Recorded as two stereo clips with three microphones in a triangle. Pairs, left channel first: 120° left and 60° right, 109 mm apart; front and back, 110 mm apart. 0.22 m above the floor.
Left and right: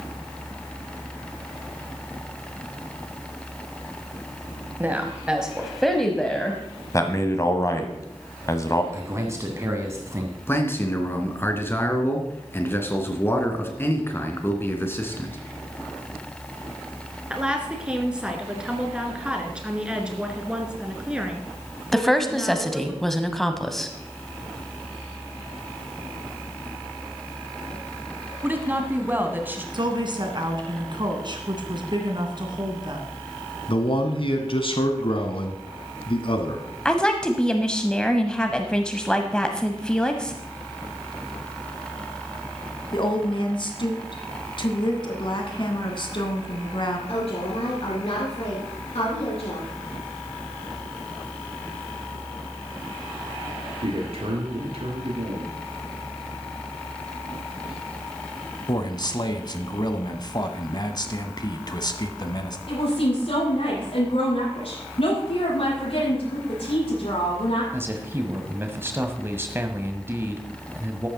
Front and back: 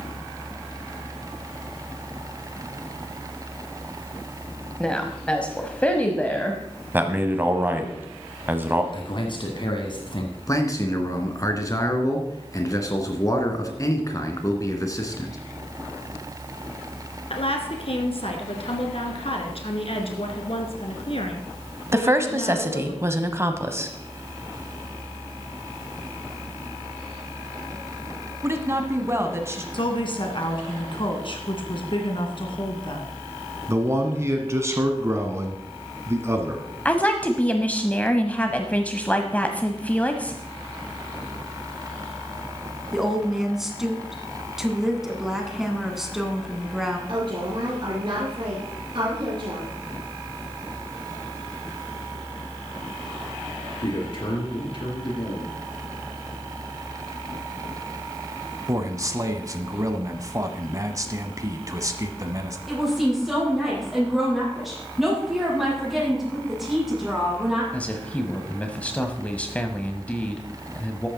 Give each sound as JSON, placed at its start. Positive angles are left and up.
{"t": 4.8, "sound": "a woman speaking", "azimuth_deg": -65, "distance_m": 1.4}
{"t": 6.9, "sound": "a man speaking", "azimuth_deg": 130, "distance_m": 1.4}
{"t": 8.9, "sound": "a man speaking", "azimuth_deg": -5, "distance_m": 1.8}
{"t": 10.5, "sound": "a man speaking", "azimuth_deg": 55, "distance_m": 2.0}
{"t": 17.3, "sound": "a woman speaking", "azimuth_deg": 20, "distance_m": 2.5}
{"t": 21.9, "sound": "a woman speaking", "azimuth_deg": -155, "distance_m": 1.2}
{"t": 28.4, "sound": "a woman speaking", "azimuth_deg": -125, "distance_m": 1.6}
{"t": 29.7, "sound": "a woman speaking", "azimuth_deg": -25, "distance_m": 2.0}
{"t": 33.7, "sound": "a man speaking", "azimuth_deg": 125, "distance_m": 1.5}
{"t": 36.9, "sound": "a woman speaking", "azimuth_deg": 50, "distance_m": 1.0}
{"t": 42.9, "sound": "a woman speaking", "azimuth_deg": 95, "distance_m": 2.0}
{"t": 47.1, "sound": "a woman speaking", "azimuth_deg": 140, "distance_m": 3.5}
{"t": 53.8, "sound": "a man speaking", "azimuth_deg": -40, "distance_m": 4.0}
{"t": 58.7, "sound": "a man speaking", "azimuth_deg": 140, "distance_m": 1.3}
{"t": 62.7, "sound": "a woman speaking", "azimuth_deg": 95, "distance_m": 7.5}
{"t": 67.7, "sound": "a man speaking", "azimuth_deg": -55, "distance_m": 1.2}